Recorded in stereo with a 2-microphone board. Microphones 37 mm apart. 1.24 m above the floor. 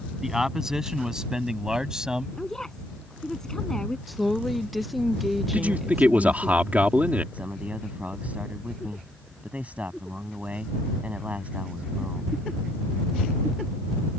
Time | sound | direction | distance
0.2 | a man speaking | 15° right (ahead or behind) | ?
2.4 | a woman speaking | 15° left (ahead or behind) | ?
4.1 | a woman speaking | centre (ahead or behind) | ?
5.5 | a man speaking | 45° right (ahead or behind) | ?
7.3 | a man speaking | 40° right (ahead or behind) | ?